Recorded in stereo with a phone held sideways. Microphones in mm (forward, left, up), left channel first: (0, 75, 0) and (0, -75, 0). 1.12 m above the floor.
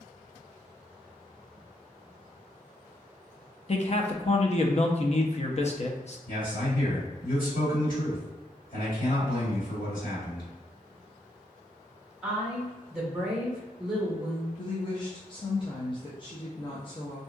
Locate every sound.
3.7 s a man speaking: 50° left (ahead or behind), 0.5 m
6.3 s a man speaking: 75° left (ahead or behind), 1.7 m
12.2 s a woman speaking: 5° right (ahead or behind), 1.7 m
14.6 s a woman speaking: 35° left (ahead or behind), 0.6 m